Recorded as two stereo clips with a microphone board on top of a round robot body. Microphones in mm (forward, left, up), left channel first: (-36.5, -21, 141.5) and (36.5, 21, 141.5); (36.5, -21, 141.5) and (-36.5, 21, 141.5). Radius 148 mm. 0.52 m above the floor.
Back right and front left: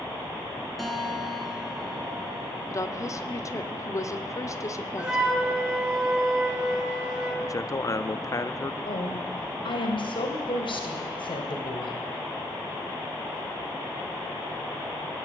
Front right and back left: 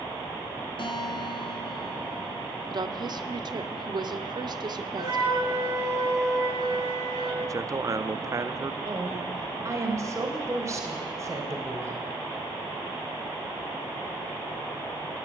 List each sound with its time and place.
0.8 s a guitar: 60° right, 4 m
2.7 s a woman speaking: 165° left, 2 m
5.0 s a flute: 110° left, 9 m
7.4 s a man speaking: straight behind, 0.9 m
8.9 s a woman speaking: 155° right, 3.5 m